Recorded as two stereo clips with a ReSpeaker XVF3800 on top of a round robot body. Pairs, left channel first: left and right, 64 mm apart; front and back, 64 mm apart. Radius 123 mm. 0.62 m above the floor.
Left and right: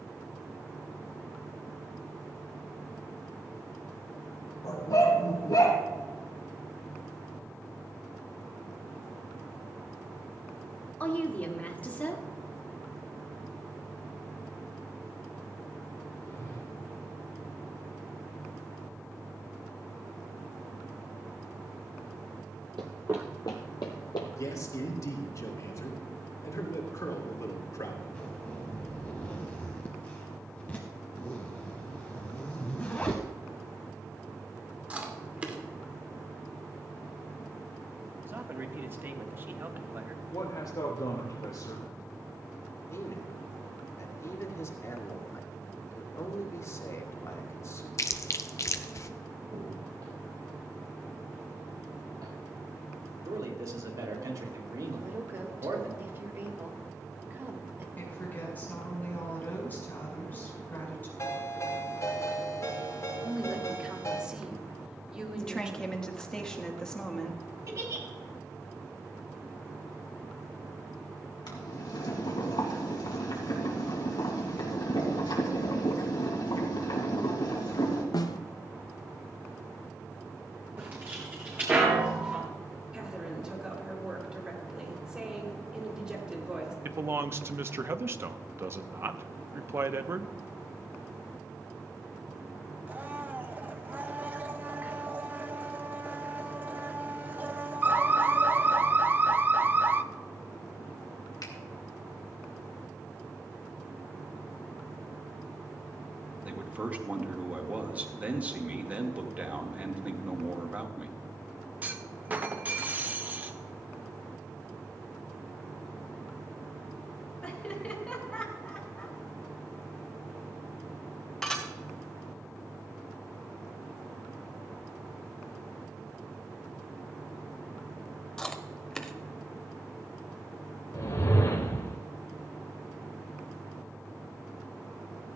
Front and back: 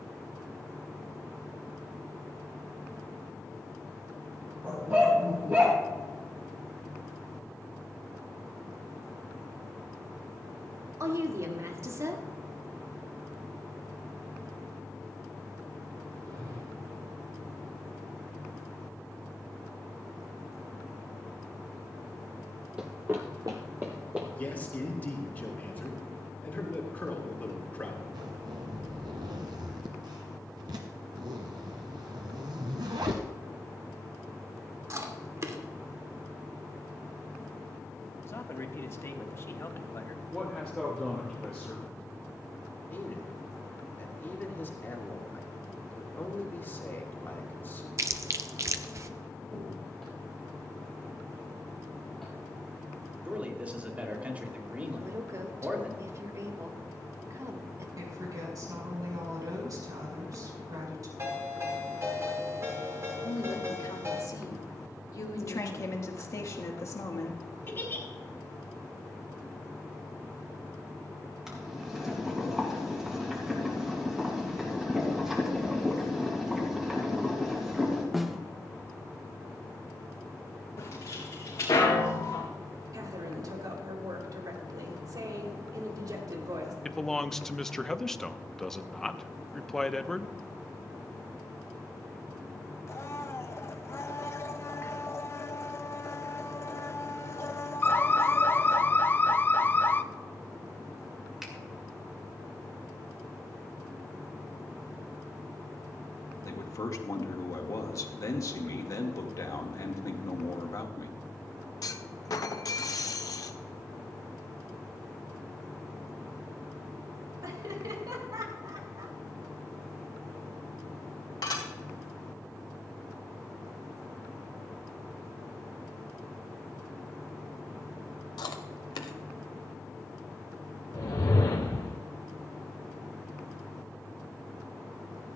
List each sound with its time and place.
4.6 s a dog barking: 115° left, 6 m
11.0 s a woman speaking: 150° left, 2 m
16.1 s a whoosh: 150° left, 6 m
22.8 s running footsteps: 110° right, 0.8 m; by 24.3 s 105° left, 1.4 m
24.4 s a man speaking: 60° left, 3.5 m
28.1 s a zipper: 160° left, 1.0 m
34.9 s chewing: 155° right, 2.5 m
38.2 s a man speaking: 40° right, 1.7 m
40.3 s a man speaking: 85° left, 3.5 m
42.9 s a man speaking: 55° left, 2.5 m
48.0 s chewing: 135° left, 0.6 m
49.4 s a crack: 85° right, 5 m
53.2 s a man speaking: 115° right, 3 m
55.0 s a woman speaking: 140° right, 1.9 m
58.0 s a woman speaking: 150° left, 5.5 m
61.2 s a ringtone: 135° left, 6 m
63.2 s a woman speaking: 15° right, 2.5 m
65.4 s a woman speaking: 15° left, 1.6 m
67.7 s a giggle: 55° right, 3 m
71.5 s boiling: 95° left, 2.5 m
78.1 s a snare drum: 90° left, 0.8 m
80.8 s footsteps: 30° right, 4 m; by 82.5 s 25° right, 5 m
82.9 s a woman speaking: 165° right, 3.5 m
86.8 s a man speaking: 80° right, 1.0 m
92.9 s a blender: 35° right, 1.3 m
97.8 s an alarm: 45° right, 0.9 m
101.4 s a finger snap: 95° left, 2.5 m
106.4 s a man speaking: 25° right, 2.0 m
111.8 s a clunk: 25° right, 1.1 m
117.4 s laughter: 160° left, 3 m
121.4 s dishes clattering: 10° left, 3.5 m
128.4 s chewing: 10° left, 0.7 m
130.9 s a whoosh: 45° left, 0.6 m